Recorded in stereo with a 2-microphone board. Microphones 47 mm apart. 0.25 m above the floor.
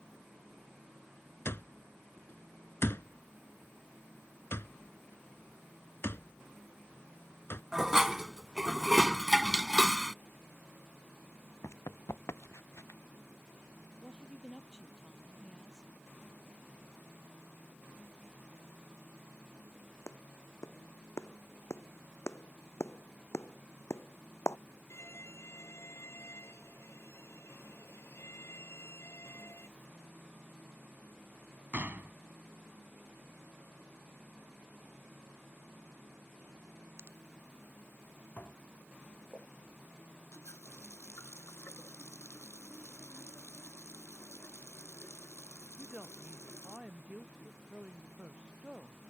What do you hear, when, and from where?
1.4 s an alarm clock: 65° left (ahead or behind)
7.7 s dishes clattering: 10° right (ahead or behind)
11.6 s running footsteps: 75° left (ahead or behind); by 13.0 s 65° left (ahead or behind)
14.0 s a woman speaking: 10° right (ahead or behind)
20.1 s a clap: 80° left
24.9 s a violin: 75° left (ahead or behind)
31.7 s a gunshot: 40° right (ahead or behind)
37.0 s a pop: 60° right (ahead or behind)
38.4 s dishes clattering: 40° left (ahead or behind)
40.3 s a running tap: 65° left (ahead or behind)
45.8 s a woman speaking: 20° right (ahead or behind)